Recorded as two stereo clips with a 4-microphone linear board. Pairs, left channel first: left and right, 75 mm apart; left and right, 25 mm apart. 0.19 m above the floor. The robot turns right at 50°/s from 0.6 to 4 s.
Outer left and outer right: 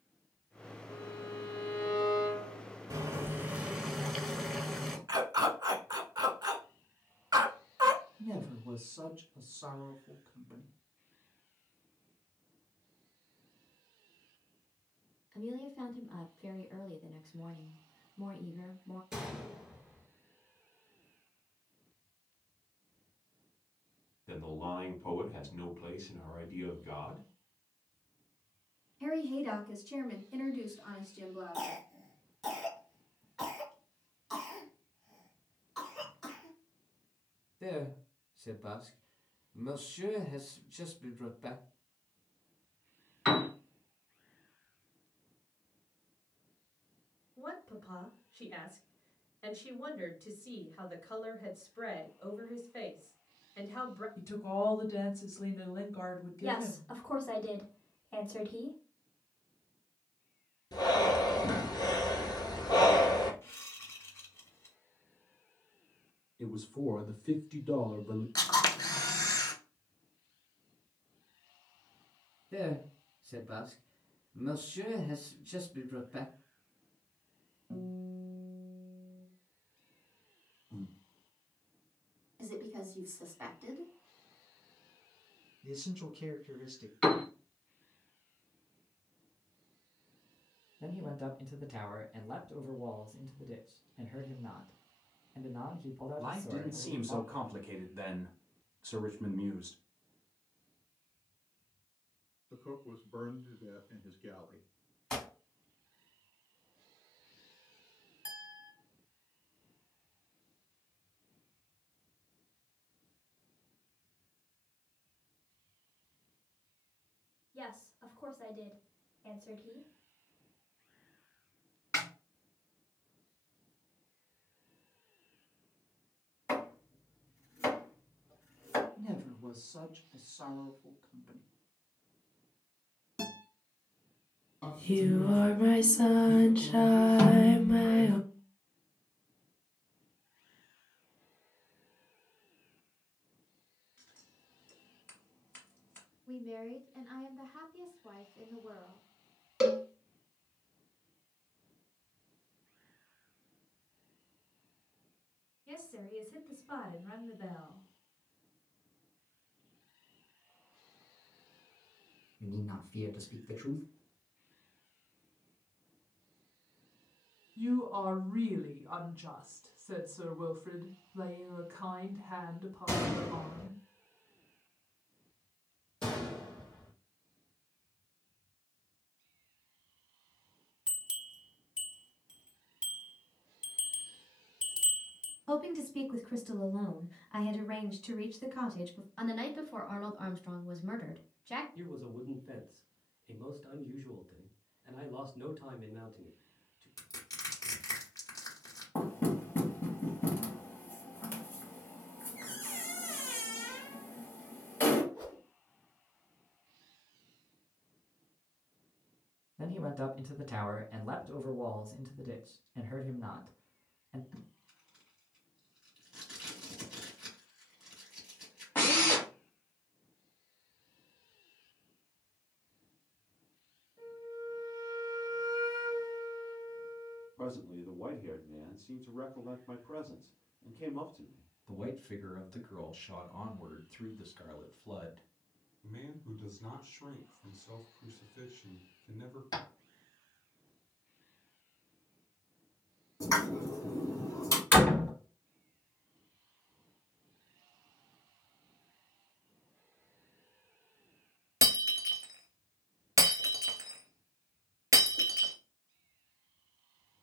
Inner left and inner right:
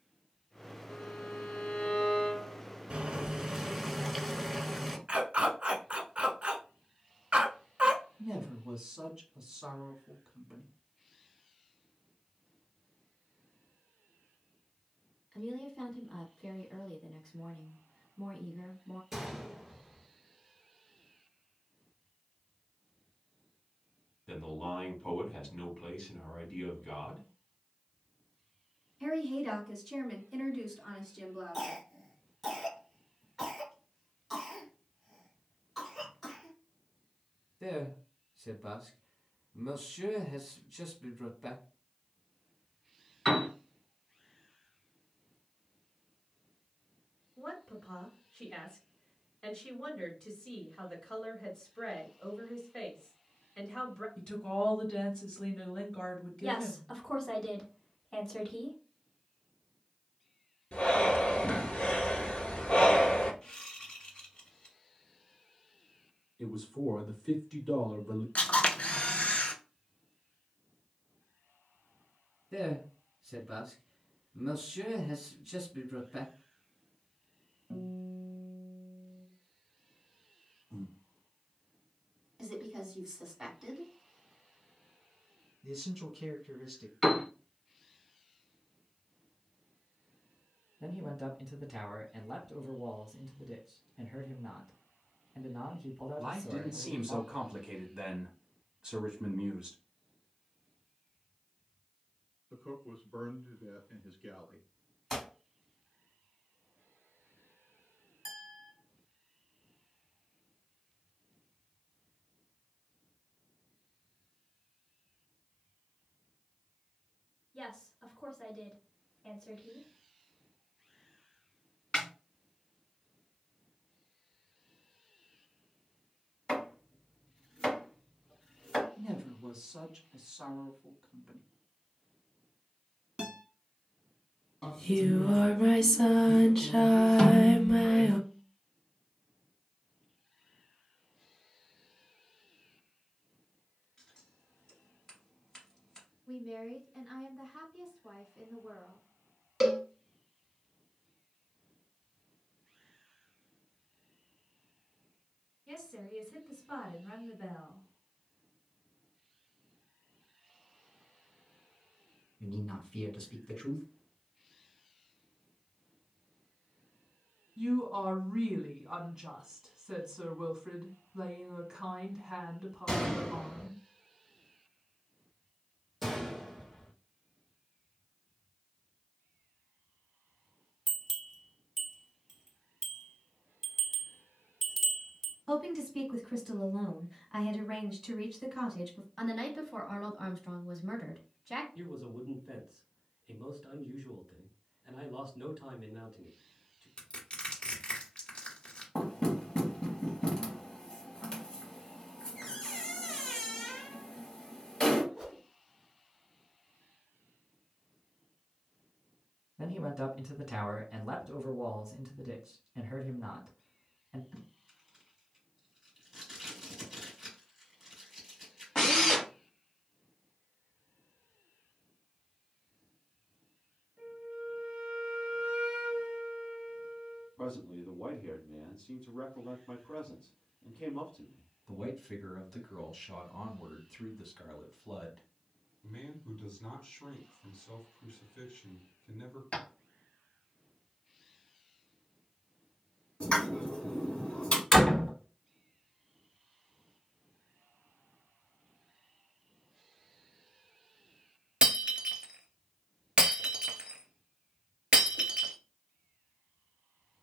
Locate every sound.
0.9 s a violin: 65° left, 1.0 m; by 2.7 s 155° left, 1.0 m
2.9 s boiling: 55° right, 0.6 m; by 5.0 s straight ahead, 0.6 m
5.1 s a dog barking: 60° right (ahead or behind), 0.6 m
8.2 s a woman speaking: 30° right (ahead or behind), 1.2 m
15.3 s a woman speaking: 5° left (ahead or behind), 1.2 m
19.1 s a gunshot: 5° right (ahead or behind), 1.0 m
24.3 s a man speaking: 35° left (ahead or behind), 1.8 m
29.0 s a woman speaking: centre (ahead or behind), 1.9 m
31.5 s a cough: centre (ahead or behind), 1.6 m
37.6 s a man speaking: centre (ahead or behind), 1.1 m
43.2 s a piano: centre (ahead or behind), 1.7 m
47.4 s a woman speaking: 30° left (ahead or behind), 1.5 m
54.2 s a woman speaking: 40° left (ahead or behind), 1.6 m
56.4 s a woman speaking: 20° left (ahead or behind), 1.0 m
60.7 s breathing: 65° left (ahead or behind), 1.0 m
63.4 s a whoosh: 35° left (ahead or behind), 1.0 m
66.4 s a man speaking: 10° left (ahead or behind), 1.5 m
68.3 s a camera shutter: 65° left (ahead or behind), 0.6 m
72.5 s a man speaking: 15° right (ahead or behind), 1.7 m
77.7 s a guitar: 35° right (ahead or behind), 0.9 m
80.7 s breathing: 20° left (ahead or behind), 1.0 m
82.4 s a woman speaking: 25° right (ahead or behind), 1.3 m
85.6 s a man speaking: 5° right (ahead or behind), 1.3 m
87.0 s a piano: 10° left (ahead or behind), 1.0 m
90.8 s a man speaking: 5° right (ahead or behind), 1.4 m
96.2 s a man speaking: 30° right (ahead or behind), 1.2 m
102.5 s a man speaking: 5° left (ahead or behind), 1.6 m
105.1 s tearing paper: 5° left (ahead or behind), 1.9 m
108.2 s a clink: 10° right (ahead or behind), 1.3 m
117.5 s a woman speaking: 20° left (ahead or behind), 1.5 m
121.9 s a snare drum: 40° left (ahead or behind), 2.0 m
126.5 s chopping: 30° left (ahead or behind), 1.8 m
129.0 s a woman speaking: 20° right (ahead or behind), 1.1 m
133.2 s a guitar: 45° right (ahead or behind), 1.1 m
134.6 s singing: 15° left (ahead or behind), 0.6 m
137.2 s a snare drum: 25° left (ahead or behind), 1.4 m
144.0 s scissors: 25° left (ahead or behind), 1.3 m
146.3 s a woman speaking: 5° right (ahead or behind), 1.1 m
149.6 s a cowbell: 5° right (ahead or behind), 0.8 m
155.7 s a woman speaking: 20° left (ahead or behind), 1.9 m
162.4 s a man speaking: 35° left (ahead or behind), 1.8 m
167.6 s a woman speaking: 20° right (ahead or behind), 1.1 m
172.9 s a gunshot: 35° left (ahead or behind), 1.0 m
176.0 s a gunshot: 10° left (ahead or behind), 1.0 m
180.9 s a bell: 10° right (ahead or behind), 0.6 m
185.5 s a woman speaking: 5° left (ahead or behind), 1.4 m
189.2 s a woman speaking: 10° left (ahead or behind), 1.0 m
191.8 s a man speaking: 20° right (ahead or behind), 1.0 m
197.0 s crushing: 50° left (ahead or behind), 1.1 m
198.9 s knocking: 30° left (ahead or behind), 1.0 m
205.1 s a whoosh: 20° right (ahead or behind), 1.4 m
209.6 s a man speaking: 15° right (ahead or behind), 1.3 m
214.3 s tape being pulled: 5° right (ahead or behind), 1.7 m
218.8 s a drill: 25° left (ahead or behind), 1.3 m
224.0 s a flute: 55° right (ahead or behind), 1.3 m
227.4 s a man speaking: 40° left (ahead or behind), 1.2 m
231.7 s a man speaking: 5° left (ahead or behind), 1.1 m
235.8 s a man speaking: 40° left (ahead or behind), 1.4 m
239.5 s tapping: 70° left (ahead or behind), 0.7 m
243.2 s a pop: 45° left (ahead or behind), 1.3 m
244.7 s a door slam: 25° left (ahead or behind), 1.6 m
251.6 s breaking glass: 50° right (ahead or behind), 0.5 m